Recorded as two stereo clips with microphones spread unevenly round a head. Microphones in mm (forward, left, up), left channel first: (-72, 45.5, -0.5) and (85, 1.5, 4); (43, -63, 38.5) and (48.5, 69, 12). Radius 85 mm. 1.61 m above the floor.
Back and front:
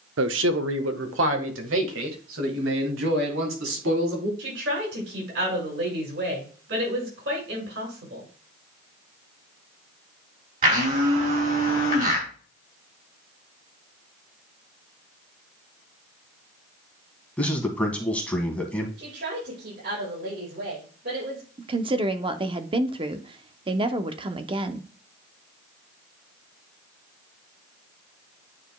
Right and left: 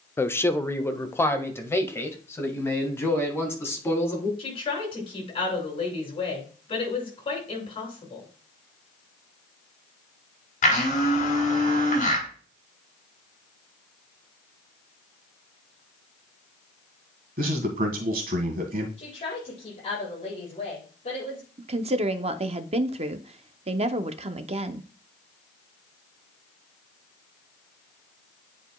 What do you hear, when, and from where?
0.2 s a man speaking: 20° right, 0.7 m
4.4 s a woman speaking: 45° right, 5.5 m
10.6 s a blender: 65° right, 3 m
17.4 s a man speaking: 80° left, 1.8 m
19.0 s a woman speaking: 50° right, 5.5 m
21.6 s a woman speaking: 40° left, 0.8 m